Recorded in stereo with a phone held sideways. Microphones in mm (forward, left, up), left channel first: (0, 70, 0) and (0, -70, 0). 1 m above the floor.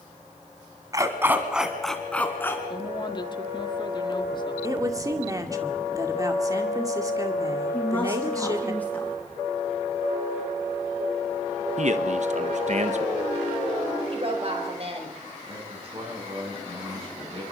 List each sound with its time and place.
0.9 s a dog barking: 25° right (ahead or behind), 2.0 m; by 2.6 s 15° left (ahead or behind), 3 m
2.7 s a woman speaking: 35° left (ahead or behind), 1.6 m
4.6 s a woman speaking: 25° right (ahead or behind), 2 m
7.7 s a woman speaking: 10° left (ahead or behind), 8.5 m
11.8 s a man speaking: 55° right (ahead or behind), 1.4 m
14.1 s a woman speaking: 45° right (ahead or behind), 4.5 m
15.5 s a man speaking: 45° right (ahead or behind), 9 m